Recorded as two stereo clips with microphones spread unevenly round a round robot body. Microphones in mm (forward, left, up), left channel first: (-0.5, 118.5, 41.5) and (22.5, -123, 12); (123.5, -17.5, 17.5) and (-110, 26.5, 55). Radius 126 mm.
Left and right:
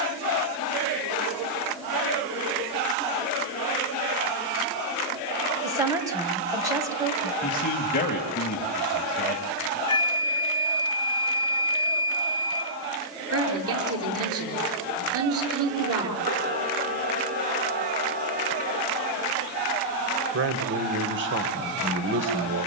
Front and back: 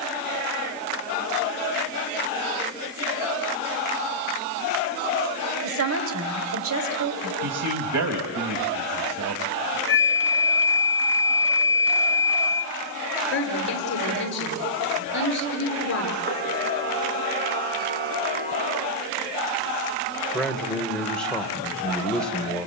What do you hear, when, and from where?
5.6 s a woman speaking: 160° right, 2.5 m
7.4 s a man speaking: 155° left, 2.5 m
9.9 s a flute: 30° left, 1.4 m
13.3 s a woman speaking: 55° right, 8 m
16.2 s a camera shutter: 140° right, 4.5 m
20.3 s a man speaking: 90° right, 2 m